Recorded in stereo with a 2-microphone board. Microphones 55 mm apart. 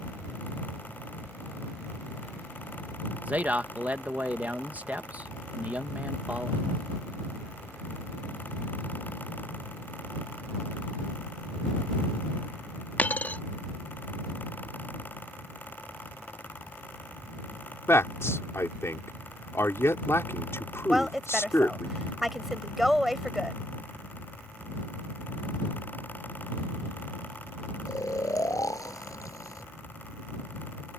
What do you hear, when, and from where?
3.2 s a man speaking: 25° right (ahead or behind)
13.0 s a dropped coin: 30° left (ahead or behind)
17.9 s a man speaking: 50° left (ahead or behind)
20.9 s a woman speaking: 5° right (ahead or behind)
27.9 s snoring: 85° left